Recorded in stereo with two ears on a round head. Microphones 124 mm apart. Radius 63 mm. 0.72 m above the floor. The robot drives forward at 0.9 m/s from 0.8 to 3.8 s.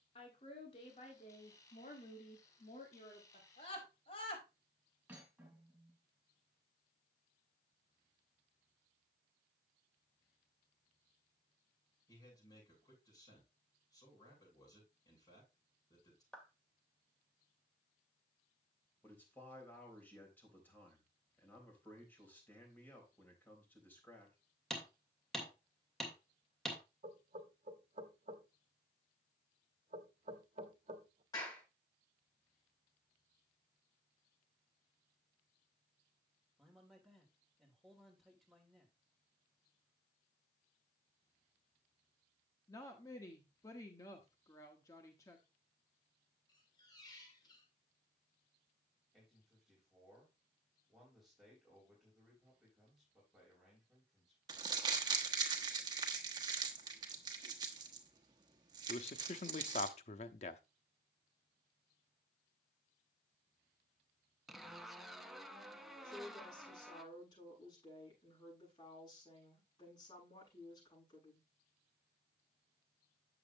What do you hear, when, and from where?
0.1 s a woman speaking: 40° left (ahead or behind), 2 m; by 3.2 s 45° left (ahead or behind), 1.8 m
3.3 s a scream: 50° left (ahead or behind), 4 m; by 4.5 s 45° left (ahead or behind), 4.5 m
5.1 s cutlery clinking: 10° right (ahead or behind), 5 m
12.1 s a man speaking: 30° left (ahead or behind), 8 m
16.3 s a clap: 5° left (ahead or behind), 1.9 m
19.0 s a man speaking: 15° left (ahead or behind), 3.5 m
24.7 s hammering: centre (ahead or behind), 2.5 m
27.0 s knocking: 55° right (ahead or behind), 1.4 m
31.3 s a clap: 30° left (ahead or behind), 8 m
36.6 s a man speaking: centre (ahead or behind), 3 m
42.7 s a woman speaking: 25° left (ahead or behind), 1.1 m
46.5 s a squeak: 35° left (ahead or behind), 2.5 m
49.1 s a man speaking: centre (ahead or behind), 4 m
54.5 s crumpling: 35° right (ahead or behind), 1.2 m
58.9 s a man speaking: 50° left (ahead or behind), 0.8 m
64.5 s a zipper: centre (ahead or behind), 1.2 m
66.0 s a woman speaking: 35° left (ahead or behind), 8 m